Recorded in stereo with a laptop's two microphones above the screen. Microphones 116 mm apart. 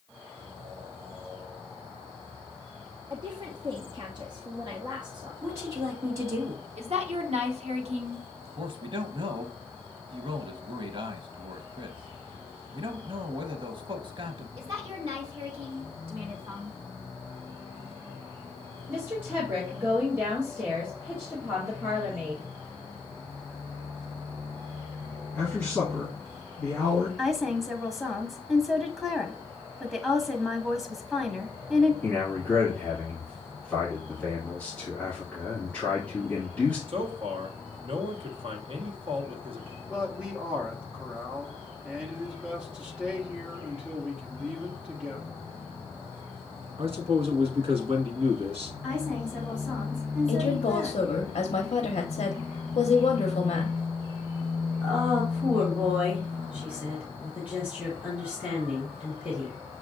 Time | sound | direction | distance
3.1 | a woman speaking | 40° right (ahead or behind) | 0.6 m
5.4 | a woman speaking | 25° right (ahead or behind) | 1.6 m
6.8 | a woman speaking | 65° right (ahead or behind) | 0.8 m
8.6 | a man speaking | 45° right (ahead or behind) | 0.8 m
14.6 | a woman speaking | 50° right (ahead or behind) | 1.2 m
18.9 | a woman speaking | 20° right (ahead or behind) | 1.0 m
25.3 | a man speaking | 10° left (ahead or behind) | 1.4 m
27.2 | a woman speaking | centre (ahead or behind) | 0.7 m
32.0 | a man speaking | 15° left (ahead or behind) | 1.5 m
36.9 | a man speaking | 50° right (ahead or behind) | 0.7 m
39.9 | a man speaking | 10° right (ahead or behind) | 0.9 m
46.8 | a man speaking | 55° right (ahead or behind) | 1.1 m
48.8 | a woman speaking | 10° right (ahead or behind) | 2 m
50.3 | a woman speaking | 60° left (ahead or behind) | 0.5 m
54.8 | a woman speaking | 10° right (ahead or behind) | 0.9 m